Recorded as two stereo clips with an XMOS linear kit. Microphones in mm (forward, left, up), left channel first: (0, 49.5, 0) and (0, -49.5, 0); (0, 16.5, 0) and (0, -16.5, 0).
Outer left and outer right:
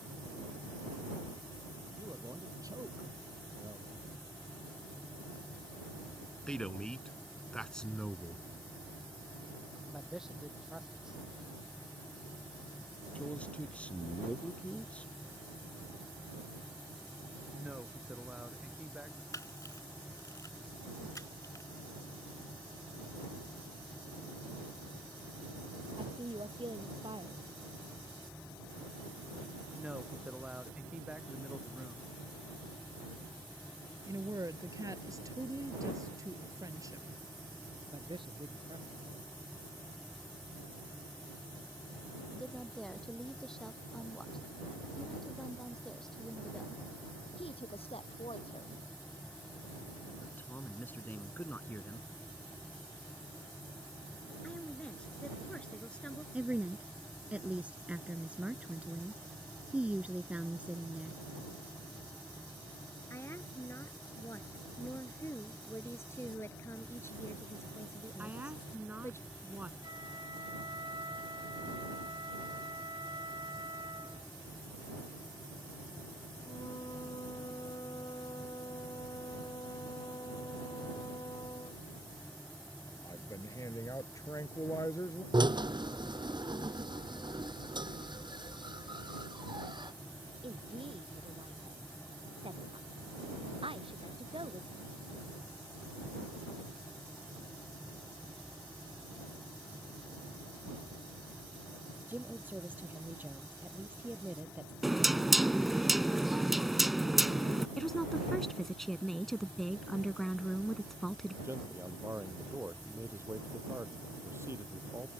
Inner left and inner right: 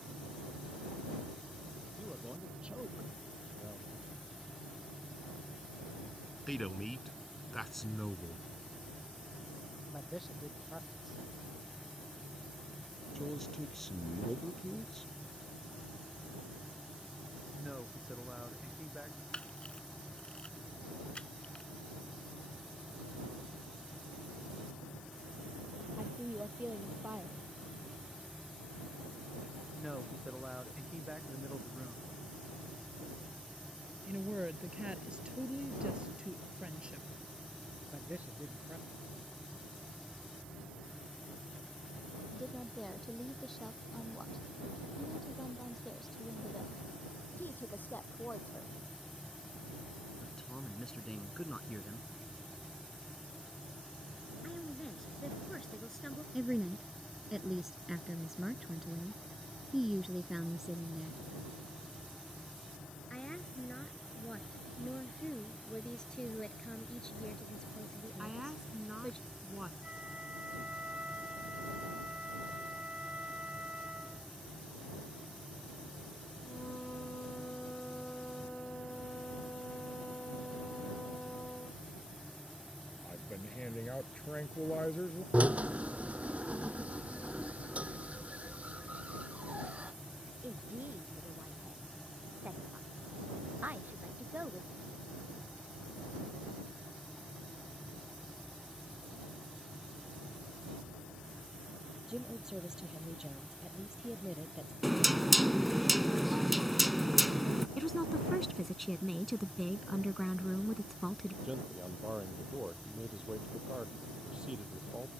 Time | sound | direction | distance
2.0 | a man speaking | 35° right (ahead or behind) | ?
6.5 | a man speaking | 10° left (ahead or behind) | ?
9.9 | a man speaking | 5° right (ahead or behind) | ?
13.2 | a man speaking | 10° left (ahead or behind) | ?
17.5 | a man speaking | 15° right (ahead or behind) | ?
19.3 | a camera shutter | 35° left (ahead or behind) | ?
26.0 | a woman speaking | 60° right (ahead or behind) | ?
29.7 | a man speaking | 10° right (ahead or behind) | ?
34.1 | a woman speaking | 35° right (ahead or behind) | ?
37.9 | a man speaking | 55° right (ahead or behind) | ?
42.3 | a woman speaking | 5° left (ahead or behind) | ?
47.4 | a woman speaking | 75° left (ahead or behind) | ?
50.2 | a man speaking | 20° left (ahead or behind) | ?
54.4 | a woman speaking | 10° left (ahead or behind) | ?
56.3 | a woman speaking | 15° right (ahead or behind) | ?
63.1 | a woman speaking | 25° left (ahead or behind) | ?
68.2 | a woman speaking | 20° right (ahead or behind) | ?
69.8 | a flute | 45° right (ahead or behind) | ?
76.4 | a flute | 45° left (ahead or behind) | ?
83.0 | a man speaking | 35° left (ahead or behind) | ?
85.3 | a drill | 50° right (ahead or behind) | ?
90.4 | a woman speaking | 65° right (ahead or behind) | ?
102.1 | a woman speaking | 20° right (ahead or behind) | ?
104.8 | knocking | centre (ahead or behind) | ?
107.8 | a woman speaking | 5° left (ahead or behind) | ?
111.4 | a man speaking | 25° right (ahead or behind) | ?